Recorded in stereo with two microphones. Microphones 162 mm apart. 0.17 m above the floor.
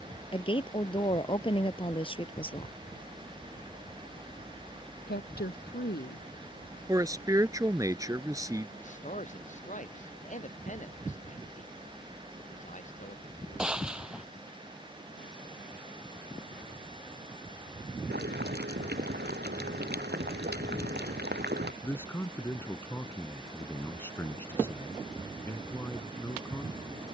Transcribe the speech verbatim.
A gate or door opening upon the street was locked. Chapter three. For a spiritual nature received authority, right, independence, This confidential talking, although not strange to say, implied no conflict.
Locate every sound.
0.3 s a woman speaking: 30° left (ahead or behind)
5.1 s a woman speaking: 75° left (ahead or behind)
6.9 s a man speaking: 20° right (ahead or behind)
8.8 s a man speaking: 50° left (ahead or behind)
13.6 s a gunshot: 5° right (ahead or behind)
18.1 s boiling: 80° right
21.8 s a man speaking: 15° left (ahead or behind)